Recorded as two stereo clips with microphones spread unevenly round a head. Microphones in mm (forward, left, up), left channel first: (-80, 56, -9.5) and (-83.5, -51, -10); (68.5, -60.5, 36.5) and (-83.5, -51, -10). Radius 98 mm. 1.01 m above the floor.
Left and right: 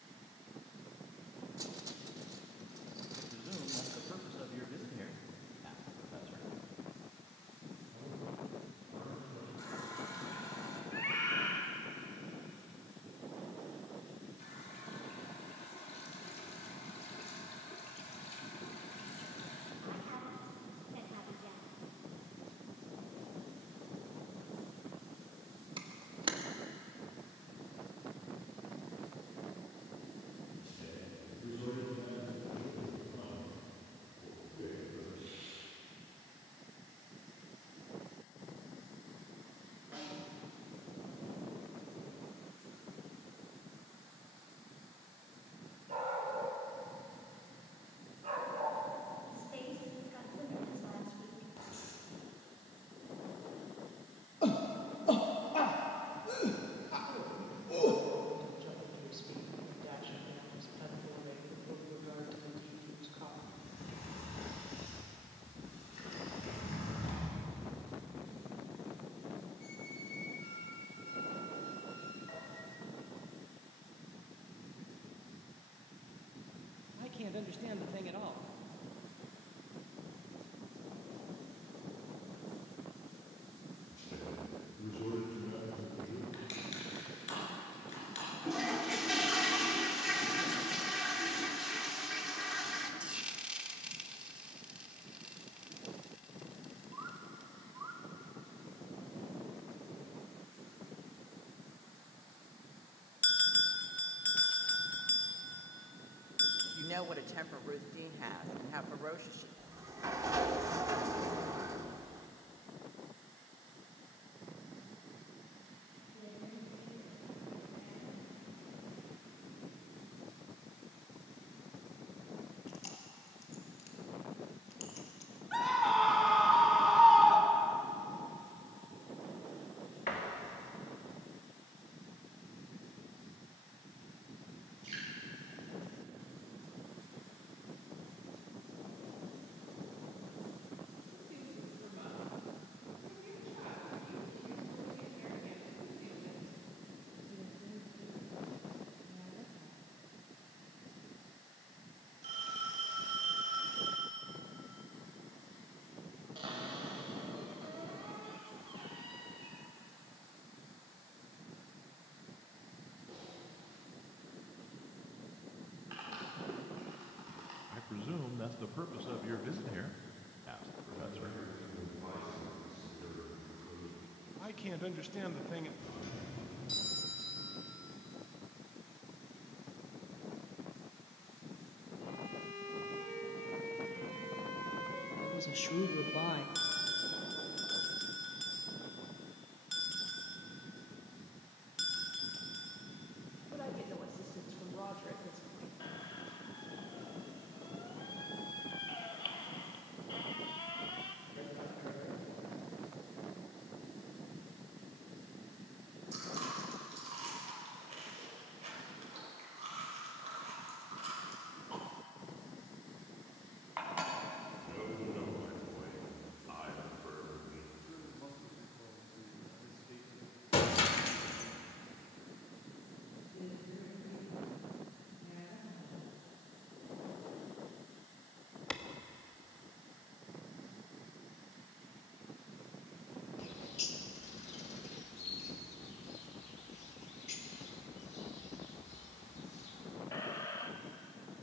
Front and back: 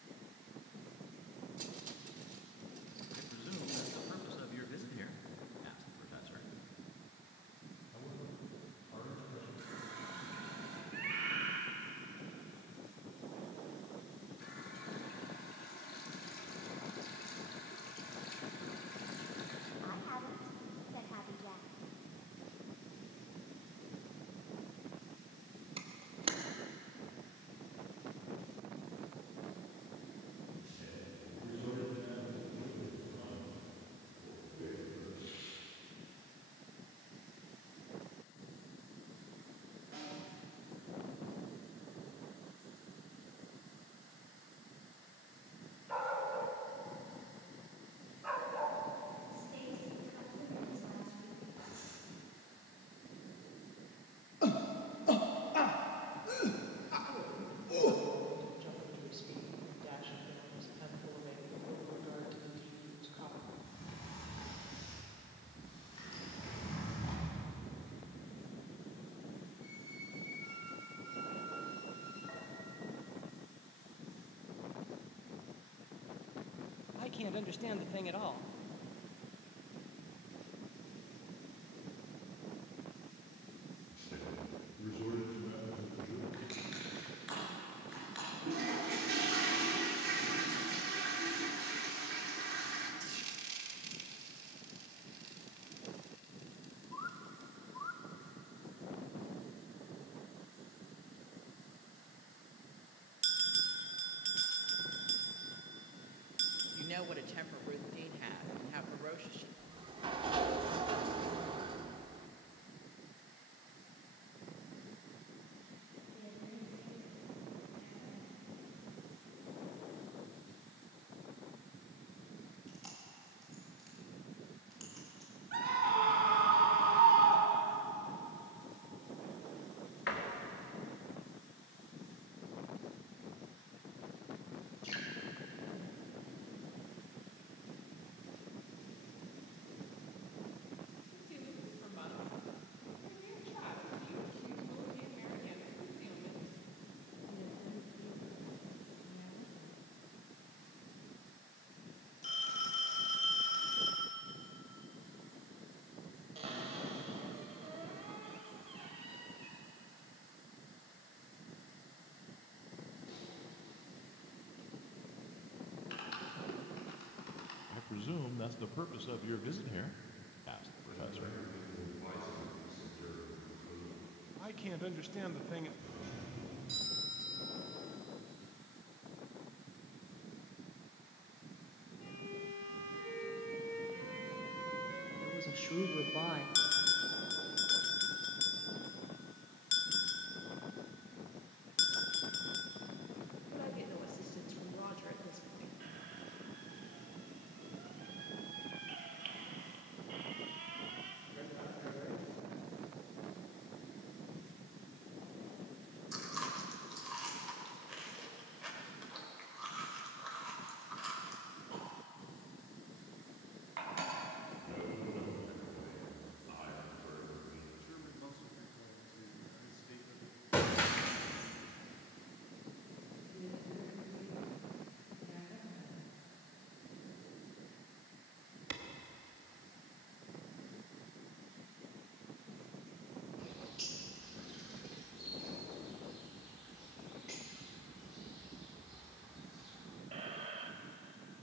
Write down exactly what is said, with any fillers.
I presume that's the purpose of your visit here?" asked the professor. "I haven't," said Happy Jack. Stacy cut the news last week. Poor Uncle Billy, jumping to his feet and dashing down his pedal way with little regard to the deed he was caught. "I can't understand the thing at all." Resorted to methods of resistance. "You know what a temper Ruth Dean has, and how ferocious she..." The administrator is Aaron. Concealment is for months. My dear child, do you accuse Willoughby and Marianne of concealment?" "The administrator says yes." "I presume that's the purpose of your visit here?" asked the professor. "I can't understand the thing." It was a shrewd reply. "But I get no assistance from Roger at this point." "Then why did I wait for her?" "No, no, my boy. I have forever been true." "Most of conform to a mistaken..." "The administrator is Aaron."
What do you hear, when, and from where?
1.6 s cutlery clinking: 145° right, 1.6 m
3.1 s a man speaking: 5° right, 1.1 m
7.9 s a man speaking: 45° right, 5.5 m
9.6 s a running tap: 145° left, 2.5 m
10.9 s a scream: 150° left, 0.9 m
14.4 s a running tap: 35° left, 1.0 m
19.8 s a woman speaking: 80° right, 1.0 m
25.8 s a camera shutter: 135° right, 1.2 m
30.6 s a man speaking: 120° left, 7 m
35.1 s a hiss: 70° right, 4 m
39.9 s a snare drum: 165° right, 5.5 m
45.9 s a dog barking: 90° right, 3 m
49.3 s a woman speaking: 165° left, 5.5 m
51.6 s writing: 95° left, 6.5 m
54.4 s a shout: 45° left, 0.6 m
57.0 s a woman speaking: 130° right, 3 m
63.4 s a sliding door: 60° left, 3 m
69.6 s a squeak: 105° left, 3.5 m
72.3 s a piano: 80° left, 4.5 m
77.0 s a man speaking: 60° right, 0.5 m
83.9 s a man speaking: 40° left, 1.9 m
86.3 s crushing: 85° left, 4 m
88.4 s a toilet flushing: straight behind, 2 m
93.0 s frying: 170° right, 1.3 m
96.9 s a bird: 35° right, 0.6 m
103.2 s a bell: 160° left, 1.2 m
106.7 s a woman speaking: 155° right, 0.7 m
109.6 s a sliding door: 120° right, 0.6 m
116.1 s a woman speaking: 50° left, 6 m
122.7 s chewing: 90° left, 1.5 m
125.5 s a scream: straight behind, 2 m
130.1 s a door slam: 40° left, 1.4 m
134.8 s dripping: 45° right, 3.5 m
141.1 s a woman speaking: 60° right, 2.5 m
147.3 s a woman speaking: 15° right, 0.6 m
152.2 s a phone ringing: 45° right, 2.5 m
156.3 s a cupboard door: 130° right, 2.5 m
163.1 s typing on a keyboard: 20° right, 2.5 m
167.7 s a man speaking: 35° right, 0.6 m
170.9 s a man speaking: 25° right, 5.5 m
174.4 s a man speaking: 170° left, 0.7 m
175.8 s a doorbell: 125° left, 3.5 m
182.0 s a violin: 55° left, 6 m
185.2 s a woman speaking: 85° left, 0.6 m
186.6 s a bell: 5° right, 0.7 m
193.5 s a woman speaking: 15° left, 0.7 m
195.8 s a squeak: 140° left, 0.9 m
201.2 s a man speaking: 55° left, 2.5 m
206.1 s chewing: 95° right, 3 m
211.7 s cutlery clinking: 165° right, 4.5 m
214.6 s a man speaking: 170° right, 3 m
217.8 s a man speaking: 15° left, 1.6 m
220.5 s breaking glass: 65° left, 1.0 m
223.3 s a woman speaking: 75° left, 2 m
228.7 s a clap: 170° left, 1.2 m
233.4 s a bird: 80° left, 1.1 m
240.1 s a squeak: 115° left, 0.9 m